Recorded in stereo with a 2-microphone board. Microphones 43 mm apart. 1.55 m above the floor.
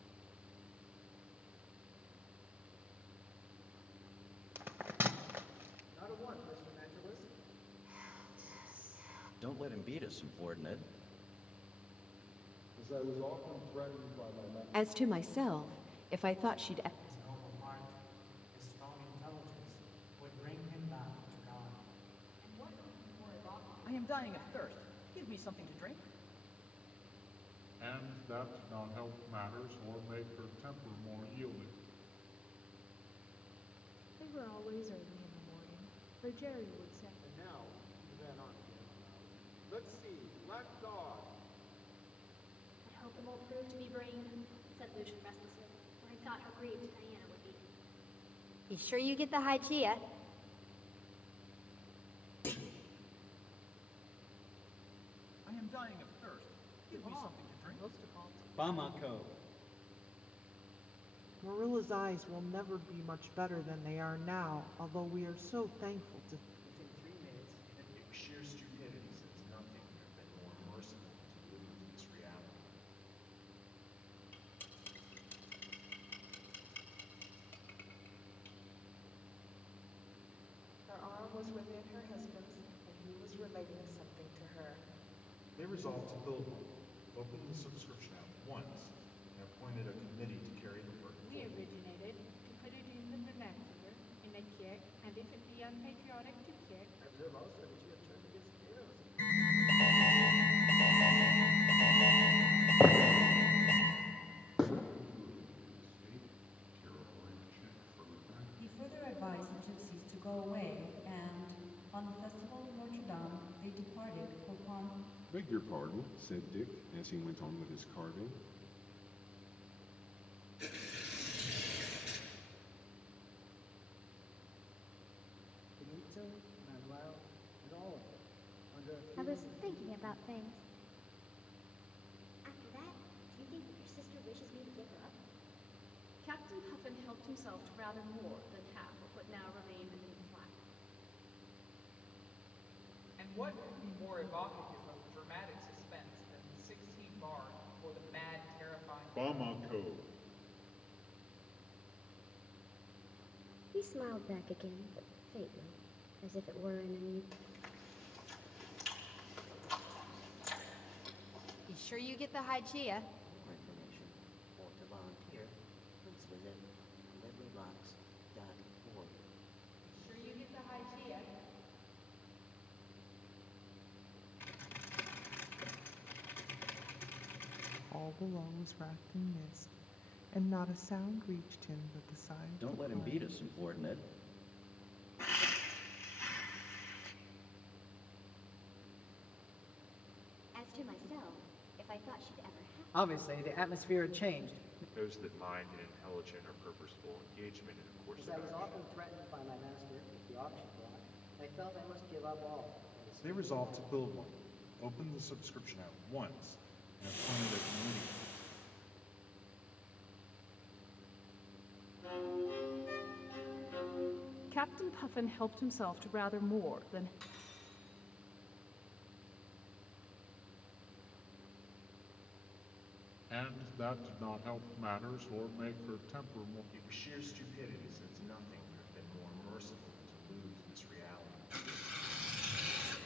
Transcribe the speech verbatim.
Not a one, Mister Naturalist. Don't let him beat us, subordinate. As I was often threatened by my master. As to myself, if I thought she'd... His noble heart, his strong intelligence would bring him back to God. And what will be more adopted? I am dying of thirst. Give me something to drink. And that did not help matters or make her temper more yielding. They were always early in the morning, for Jerry would say. And now, Van Arndt again. Let's see, Black Dog. I hope it won't prove to be Brain, said Lucian restlessly, for he thought how grieved Diana would be. Be sure you get the high chia. I am dying of thirst. Give me something to drink. Bamako. Marilla's eyes will never be much better than they are now, although we are so thankful to... Within three minutes, and it was sheer stupidity, since nothing could have been more merciful to lose this reality. Her arm was within her husband's, and he was relating something to her. They resolved to build one, opened the subscription at once, and appointed a committee to carry the burden forward. We originated to put it in the vernacular, in a Czech, and if it be unpatriotic to Czech. I observe also that you have turned against potatoes. He further advised the gypsies to go away, and on the festival of Notre Dame, they departed for Pont. Beg your pardon, said Dick, as he went on with his carving. Benito, Manuel, and all of them, under a I was thinking about things. After that, do you think that your sister wishes me to give her up? Captain Puffin helped himself to rather more than half of what now remained in the flat. And what could be more evocative of dramatic suspense than the sixteen bars before the mad, terrifying... Bamako. He smiled back again, but faintly, as if it were an unusual... Be sure you get the high chia. For more information, or to volunteer, please visit LibriVox dot org. Be sure you get the high chia. All below was wrapped in mist, and not a sound reached him but the sigh of Don't let him beat us, subordinate. As to myself, if I thought she'd ever happen... Obviously, the atmosphere had changed. Those that mind an intelligent or purposeful engagement in a course of action. As I was often threatened by my master with the auction block, I felt I must give up all. They resolved to build one, opened the subscription at once, and appointed a committee. Captain Puffin helped himself to rather more than... And that did not help matters or make her temper more... It was sheer stupidity, since nothing could have been more merciful than to lose this reality.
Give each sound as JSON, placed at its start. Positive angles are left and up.
{"t": 4.5, "sound": "a bell", "side_deg": -60, "distance_m": 1.0}
{"t": 5.9, "sound": "a man speaking", "side_deg": 15, "distance_m": 6.5}
{"t": 7.8, "sound": "whispering", "side_deg": -25, "distance_m": 0.6}
{"t": 9.4, "sound": "a man speaking", "side_deg": -5, "distance_m": 1.0}
{"t": 12.8, "sound": "a man speaking", "side_deg": 25, "distance_m": 3.5}
{"t": 14.7, "sound": "a woman speaking", "side_deg": -20, "distance_m": 0.6}
{"t": 17.0, "sound": "a man speaking", "side_deg": 0, "distance_m": 9.5}
{"t": 22.4, "sound": "a woman speaking", "side_deg": 30, "distance_m": 4.5}
{"t": 23.9, "sound": "a man speaking", "side_deg": 60, "distance_m": 1.3}
{"t": 27.8, "sound": "a man speaking", "side_deg": -50, "distance_m": 2.0}
{"t": 34.2, "sound": "a woman speaking", "side_deg": 80, "distance_m": 1.0}
{"t": 37.2, "sound": "a man speaking", "side_deg": 55, "distance_m": 3.0}
{"t": 42.9, "sound": "a woman speaking", "side_deg": -25, "distance_m": 3.5}
{"t": 48.7, "sound": "a woman speaking", "side_deg": -40, "distance_m": 0.6}
{"t": 52.4, "sound": "a clunk", "side_deg": 50, "distance_m": 2.0}
{"t": 55.5, "sound": "a man speaking", "side_deg": 80, "distance_m": 1.8}
{"t": 56.9, "sound": "a woman speaking", "side_deg": 0, "distance_m": 1.9}
{"t": 58.6, "sound": "a man speaking", "side_deg": 20, "distance_m": 1.6}
{"t": 61.4, "sound": "a woman speaking", "side_deg": -60, "distance_m": 0.5}
{"t": 66.6, "sound": "a man speaking", "side_deg": -15, "distance_m": 4.0}
{"t": 68.0, "sound": "a man speaking", "side_deg": 10, "distance_m": 5.5}
{"t": 74.3, "sound": "cutlery clinking", "side_deg": 45, "distance_m": 5.0}
{"t": 80.9, "sound": "a woman speaking", "side_deg": 0, "distance_m": 4.5}
{"t": 85.6, "sound": "a man speaking", "side_deg": 30, "distance_m": 3.5}
{"t": 91.2, "sound": "a woman speaking", "side_deg": 60, "distance_m": 2.0}
{"t": 97.0, "sound": "a man speaking", "side_deg": 30, "distance_m": 4.0}
{"t": 99.2, "sound": "an alarm", "side_deg": 45, "distance_m": 7.5}
{"t": 102.8, "sound": "footsteps", "side_deg": -35, "distance_m": 3.0}
{"t": 104.9, "sound": "a man speaking", "side_deg": -45, "distance_m": 4.0}
{"t": 108.6, "sound": "a woman speaking", "side_deg": 50, "distance_m": 6.0}
{"t": 115.3, "sound": "a man speaking", "side_deg": 30, "distance_m": 1.4}
{"t": 120.6, "sound": "tearing paper", "side_deg": -15, "distance_m": 6.5}
{"t": 125.8, "sound": "a man speaking", "side_deg": 35, "distance_m": 2.0}
{"t": 129.2, "sound": "a woman speaking", "side_deg": -10, "distance_m": 0.8}
{"t": 132.4, "sound": "a woman speaking", "side_deg": -15, "distance_m": 4.0}
{"t": 136.2, "sound": "a woman speaking", "side_deg": -25, "distance_m": 3.0}
{"t": 143.2, "sound": "a woman speaking", "side_deg": 30, "distance_m": 5.5}
{"t": 149.2, "sound": "a man speaking", "side_deg": -15, "distance_m": 1.7}
{"t": 153.7, "sound": "a woman speaking", "side_deg": -30, "distance_m": 0.7}
{"t": 157.3, "sound": "chewing", "side_deg": 0, "distance_m": 5.0}
{"t": 161.7, "sound": "a woman speaking", "side_deg": 25, "distance_m": 0.7}
{"t": 163.2, "sound": "a man speaking", "side_deg": 25, "distance_m": 3.0}
{"t": 169.8, "sound": "a woman speaking", "side_deg": 30, "distance_m": 6.0}
{"t": 174.4, "sound": "typing on a keyboard", "side_deg": 60, "distance_m": 1.8}
{"t": 177.9, "sound": "a woman speaking", "side_deg": 65, "distance_m": 0.5}
{"t": 182.6, "sound": "a man speaking", "side_deg": 35, "distance_m": 1.4}
{"t": 185.2, "sound": "laughter", "side_deg": 75, "distance_m": 2.0}
{"t": 190.5, "sound": "a woman speaking", "side_deg": -15, "distance_m": 3.5}
{"t": 192.9, "sound": "a man speaking", "side_deg": 40, "distance_m": 1.1}
{"t": 194.9, "sound": "a man speaking", "side_deg": 0, "distance_m": 1.9}
{"t": 198.2, "sound": "a man speaking", "side_deg": -30, "distance_m": 2.0}
{"t": 203.2, "sound": "a man speaking", "side_deg": 60, "distance_m": 1.6}
{"t": 207.0, "sound": "frying", "side_deg": 55, "distance_m": 7.5}
{"t": 212.0, "sound": "a violin", "side_deg": 45, "distance_m": 5.0}
{"t": 214.5, "sound": "a woman speaking", "side_deg": 55, "distance_m": 0.6}
{"t": 217.2, "sound": "cutlery clinking", "side_deg": 15, "distance_m": 9.5}
{"t": 223.3, "sound": "a man speaking", "side_deg": 5, "distance_m": 1.2}
{"t": 226.7, "sound": "a man speaking", "side_deg": 15, "distance_m": 5.5}
{"t": 231.5, "sound": "tearing paper", "side_deg": -25, "distance_m": 4.0}